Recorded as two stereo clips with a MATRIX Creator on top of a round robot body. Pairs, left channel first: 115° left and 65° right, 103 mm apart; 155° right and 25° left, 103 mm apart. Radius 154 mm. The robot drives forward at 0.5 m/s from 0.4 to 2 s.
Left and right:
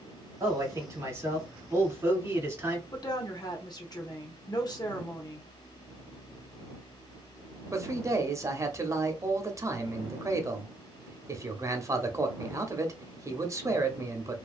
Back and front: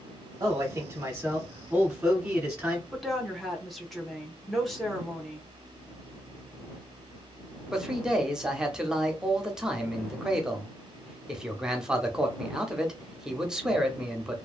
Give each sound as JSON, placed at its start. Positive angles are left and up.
{"t": 0.4, "sound": "a man speaking", "azimuth_deg": -20, "distance_m": 1.9}
{"t": 2.9, "sound": "a woman speaking", "azimuth_deg": 115, "distance_m": 1.0}
{"t": 7.7, "sound": "a man speaking", "azimuth_deg": -55, "distance_m": 0.9}